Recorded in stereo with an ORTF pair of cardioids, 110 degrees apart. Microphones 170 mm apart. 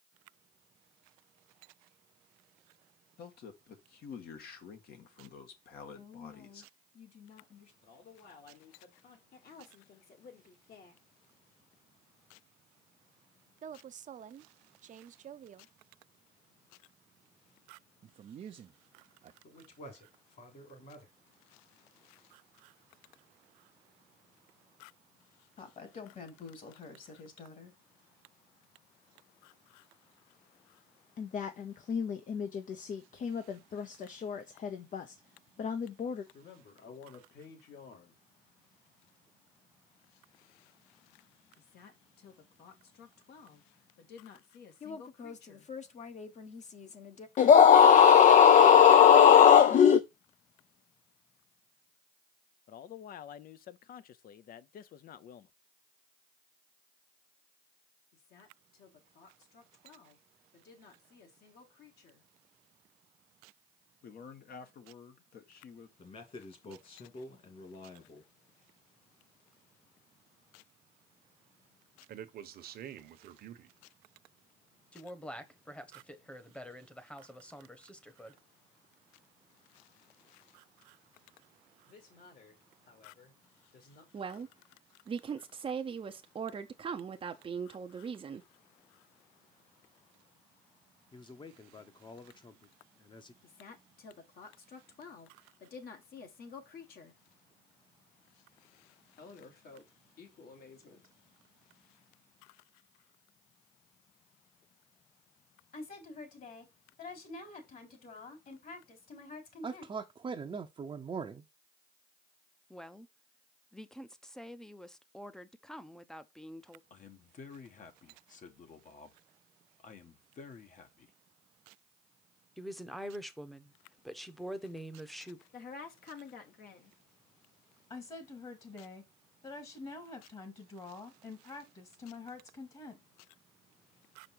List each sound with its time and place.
3.2 s a man speaking: 65° left, 1.7 m
5.9 s a woman speaking: 50° left, 3 m
7.8 s a man speaking: 60° left, 3 m
9.3 s a woman speaking: 60° left, 2.5 m
13.6 s a woman speaking: 45° right, 0.8 m
18.0 s a man speaking: 45° right, 0.6 m
19.4 s a man speaking: 50° left, 3.5 m
25.6 s a woman speaking: 50° left, 3 m
31.2 s a woman speaking: 45° left, 0.8 m
36.3 s a man speaking: 60° left, 2.5 m
41.6 s a woman speaking: 70° left, 1.9 m
44.8 s a woman speaking: 40° left, 1.2 m
47.4 s a scream: 45° left, 0.6 m
52.7 s a man speaking: 55° left, 0.7 m
58.1 s a woman speaking: 65° left, 2.5 m
64.0 s a man speaking: 60° left, 1.5 m
66.0 s a man speaking: 40° left, 2.5 m
72.1 s a man speaking: 60° right, 1.1 m
74.9 s a man speaking: 5° left, 1.2 m
81.8 s a man speaking: 55° left, 2.5 m
84.1 s a woman speaking: 30° right, 0.7 m
91.1 s a man speaking: 25° left, 1.1 m
93.4 s a woman speaking: 60° left, 1.8 m
99.2 s a woman speaking: 65° left, 2.5 m
105.7 s a woman speaking: 55° left, 3.5 m
109.6 s a man speaking: 30° right, 0.8 m
112.7 s a woman speaking: 5° left, 0.7 m
116.9 s a man speaking: 45° left, 1.4 m
122.6 s a woman speaking: straight ahead, 0.9 m
125.5 s a woman speaking: 55° left, 1.4 m
127.9 s a woman speaking: 35° left, 1.8 m